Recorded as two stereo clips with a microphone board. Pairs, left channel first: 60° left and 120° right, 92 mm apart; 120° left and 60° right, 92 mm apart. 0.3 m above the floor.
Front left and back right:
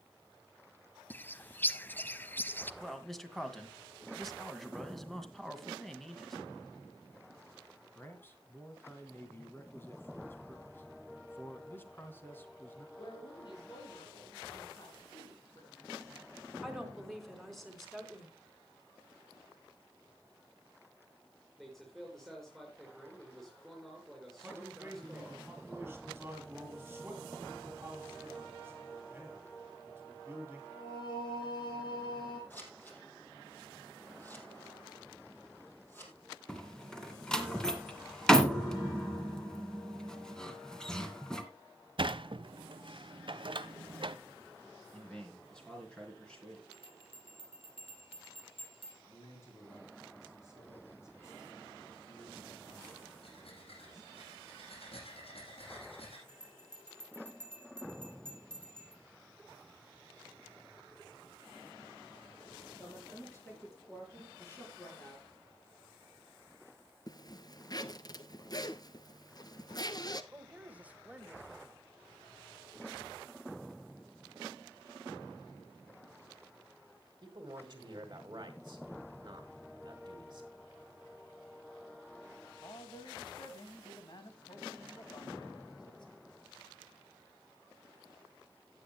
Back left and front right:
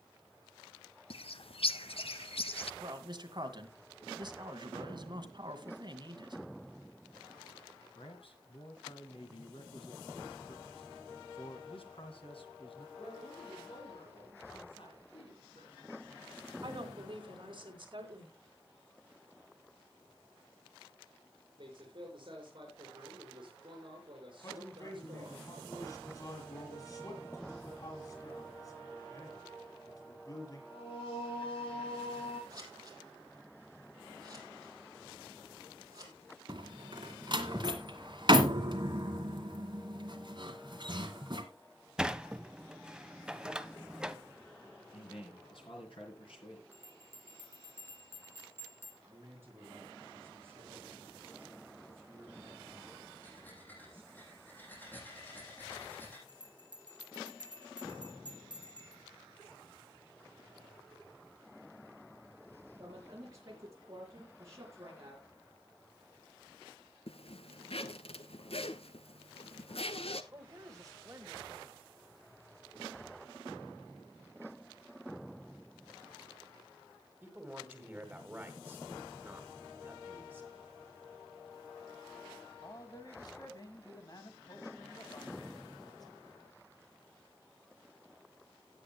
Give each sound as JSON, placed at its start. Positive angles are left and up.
{"t": 1.1, "sound": "a bird", "azimuth_deg": 130, "distance_m": 0.5}
{"t": 2.8, "sound": "a man speaking", "azimuth_deg": -30, "distance_m": 1.9}
{"t": 8.0, "sound": "a man speaking", "azimuth_deg": 125, "distance_m": 2.0}
{"t": 13.0, "sound": "a woman speaking", "azimuth_deg": 100, "distance_m": 4.0}
{"t": 16.6, "sound": "a woman speaking", "azimuth_deg": -30, "distance_m": 3.5}
{"t": 21.6, "sound": "a man speaking", "azimuth_deg": -30, "distance_m": 4.5}
{"t": 24.4, "sound": "a man speaking", "azimuth_deg": 170, "distance_m": 6.0}
{"t": 30.7, "sound": "singing", "azimuth_deg": 95, "distance_m": 5.0}
{"t": 32.5, "sound": "scissors", "azimuth_deg": -10, "distance_m": 4.0}
{"t": 36.5, "sound": "a door slam", "azimuth_deg": -25, "distance_m": 2.0}
{"t": 42.0, "sound": "a sliding door", "azimuth_deg": -140, "distance_m": 0.6}
{"t": 44.9, "sound": "a man speaking", "azimuth_deg": 140, "distance_m": 3.5}
{"t": 46.7, "sound": "a bell", "azimuth_deg": 55, "distance_m": 4.0}
{"t": 49.0, "sound": "a man speaking", "azimuth_deg": 5, "distance_m": 3.0}
{"t": 53.2, "sound": "breathing", "azimuth_deg": 45, "distance_m": 7.0}
{"t": 56.3, "sound": "a bell", "azimuth_deg": -20, "distance_m": 2.5}
{"t": 62.8, "sound": "a woman speaking", "azimuth_deg": -5, "distance_m": 5.0}
{"t": 67.1, "sound": "a zipper", "azimuth_deg": 105, "distance_m": 0.9}
{"t": 70.3, "sound": "a woman speaking", "azimuth_deg": -60, "distance_m": 1.4}
{"t": 77.2, "sound": "a man speaking", "azimuth_deg": -130, "distance_m": 1.9}
{"t": 82.6, "sound": "a man speaking", "azimuth_deg": 85, "distance_m": 2.5}